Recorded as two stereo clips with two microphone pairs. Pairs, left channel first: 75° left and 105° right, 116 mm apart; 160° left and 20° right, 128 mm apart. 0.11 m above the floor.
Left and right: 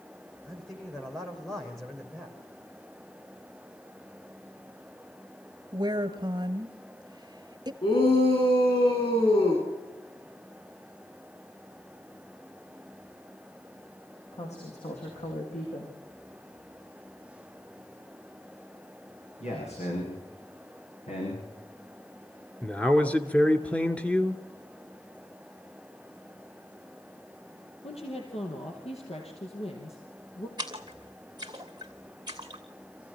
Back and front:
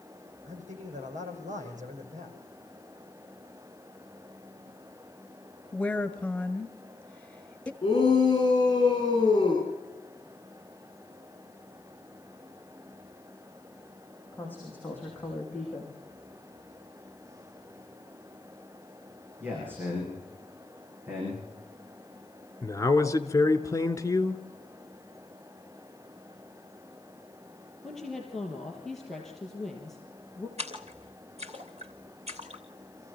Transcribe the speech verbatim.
I'm thinking that a lot of lines are in the back. Whereupon it Ooh. Constance felt her color deepen. Yes, and and now is it very plain to you? When she had flown off, he stretched his wings. Whoop.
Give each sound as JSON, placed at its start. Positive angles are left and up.
{"t": 0.5, "sound": "a man speaking", "azimuth_deg": -10, "distance_m": 5.5}
{"t": 5.7, "sound": "a woman speaking", "azimuth_deg": -125, "distance_m": 1.7}
{"t": 7.8, "sound": "a shout", "azimuth_deg": 110, "distance_m": 9.0}
{"t": 14.3, "sound": "a woman speaking", "azimuth_deg": 85, "distance_m": 5.0}
{"t": 19.4, "sound": "a man speaking", "azimuth_deg": 55, "distance_m": 8.5}
{"t": 22.6, "sound": "a man speaking", "azimuth_deg": 140, "distance_m": 1.9}
{"t": 27.8, "sound": "a woman speaking", "azimuth_deg": 75, "distance_m": 3.5}
{"t": 30.6, "sound": "a splash", "azimuth_deg": -55, "distance_m": 3.0}